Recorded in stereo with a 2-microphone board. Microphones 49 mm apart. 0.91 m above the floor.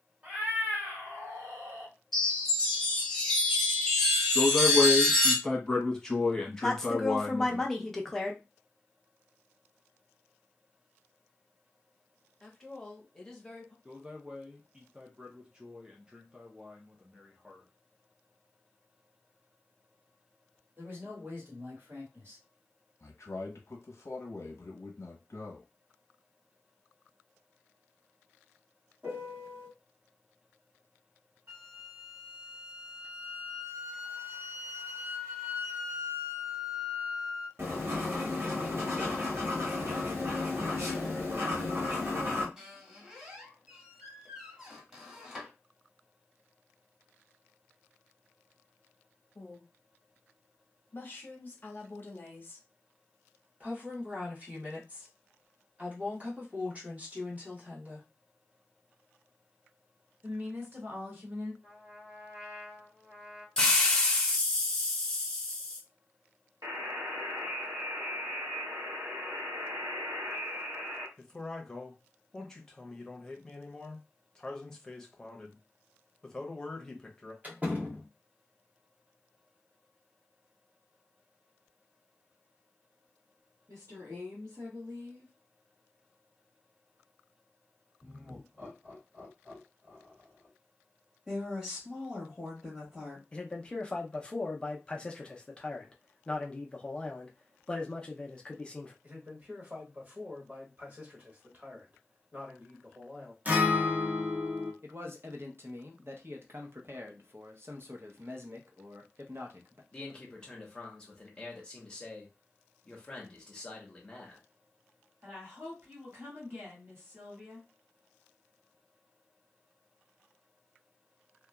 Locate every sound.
0.2 s a cat meowing: 30° right (ahead or behind), 1.1 m; by 1.9 s 60° right (ahead or behind), 1.1 m
2.1 s a chime: 5° left (ahead or behind), 0.9 m
4.3 s a man speaking: 10° left (ahead or behind), 1.0 m
6.6 s a woman speaking: 5° left (ahead or behind), 0.6 m
12.4 s a woman speaking: 10° left (ahead or behind), 0.9 m
13.8 s a man speaking: 20° right (ahead or behind), 0.6 m
20.8 s a man speaking: 45° right (ahead or behind), 1.8 m
23.0 s a man speaking: 65° left (ahead or behind), 0.9 m
29.0 s a piano: 45° right (ahead or behind), 1.9 m
31.5 s a flute: 65° right (ahead or behind), 1.9 m
37.6 s writing: 50° right (ahead or behind), 1.1 m
42.6 s a squeak: 10° right (ahead or behind), 1.3 m
49.4 s a woman speaking: 40° left (ahead or behind), 0.9 m
53.6 s a woman speaking: 30° right (ahead or behind), 1.1 m
60.2 s a woman speaking: 40° right (ahead or behind), 1.2 m
61.6 s a trumpet: 55° right (ahead or behind), 1.5 m
63.6 s a hiss: 15° left (ahead or behind), 0.7 m
66.6 s a buzzer: 75° right (ahead or behind), 0.8 m
71.2 s a man speaking: 10° left (ahead or behind), 0.8 m
77.4 s a door slam: 30° right (ahead or behind), 1.0 m
83.7 s a woman speaking: 65° right (ahead or behind), 1.3 m
88.0 s laughter: 35° right (ahead or behind), 1.8 m
91.3 s a woman speaking: 10° right (ahead or behind), 1.2 m
93.3 s a man speaking: 20° left (ahead or behind), 0.5 m
99.0 s a man speaking: 30° right (ahead or behind), 1.2 m
103.5 s a guitar: 30° right (ahead or behind), 0.7 m
104.8 s a man speaking: 50° right (ahead or behind), 0.6 m
109.9 s a man speaking: 15° left (ahead or behind), 0.9 m
115.2 s a woman speaking: 45° right (ahead or behind), 1.8 m